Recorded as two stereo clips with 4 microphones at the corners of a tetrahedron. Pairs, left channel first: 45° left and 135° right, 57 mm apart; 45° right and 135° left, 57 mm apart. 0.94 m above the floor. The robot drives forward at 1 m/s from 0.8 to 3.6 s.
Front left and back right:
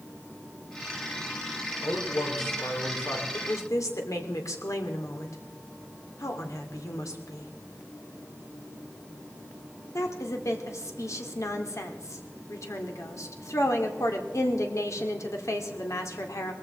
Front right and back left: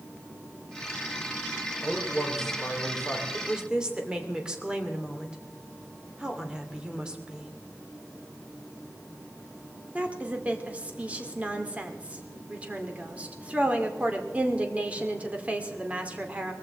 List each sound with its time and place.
1.8 s a man speaking: 40° left, 5 m; by 3.2 s 55° left, 4 m
3.3 s a woman speaking: 55° left, 2.5 m; by 7.5 s 60° left, 2.5 m
9.9 s a woman speaking: 70° left, 2 m